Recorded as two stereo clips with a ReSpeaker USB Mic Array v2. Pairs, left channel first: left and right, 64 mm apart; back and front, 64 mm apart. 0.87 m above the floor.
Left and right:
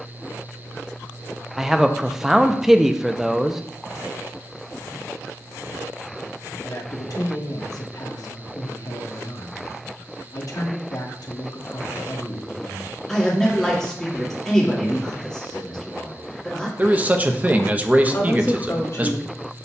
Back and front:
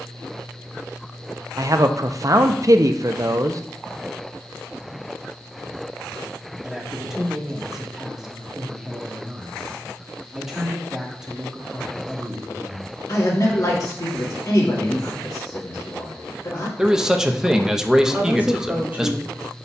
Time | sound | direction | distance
1.6 | a man speaking | 5° right | 0.5 m
6.6 | a man speaking | 85° left | 1.4 m
13.1 | a man speaking | straight behind | 1.6 m
16.8 | a man speaking | 70° right | 0.6 m
18.1 | a woman speaking | 60° left | 1.7 m